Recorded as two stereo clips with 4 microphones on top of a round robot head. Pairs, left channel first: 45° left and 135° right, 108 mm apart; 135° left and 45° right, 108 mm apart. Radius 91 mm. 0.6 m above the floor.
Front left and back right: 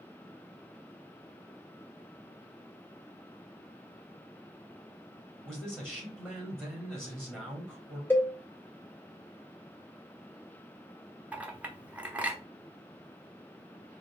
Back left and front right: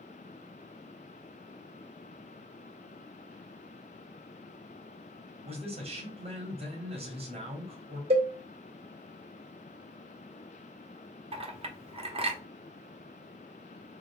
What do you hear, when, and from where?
5.4 s a man speaking: 40° right, 1.8 m
8.1 s a cowbell: 25° right, 1.9 m
11.3 s a clink: 55° right, 1.0 m